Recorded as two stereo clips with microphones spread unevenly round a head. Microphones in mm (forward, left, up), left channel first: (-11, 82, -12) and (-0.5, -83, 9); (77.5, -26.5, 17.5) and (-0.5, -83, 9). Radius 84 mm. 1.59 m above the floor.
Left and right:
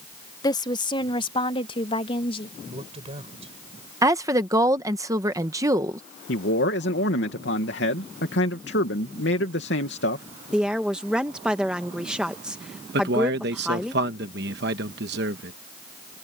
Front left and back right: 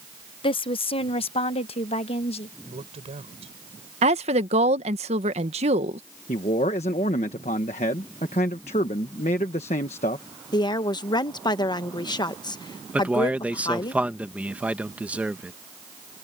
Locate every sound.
0.4 s a woman speaking: 25° left; by 2.5 s 35° left
2.6 s a man speaking: 140° right
4.0 s a woman speaking: 155° right
6.3 s a man speaking: 70° left
10.5 s a woman speaking: 5° right
12.9 s a man speaking: 70° right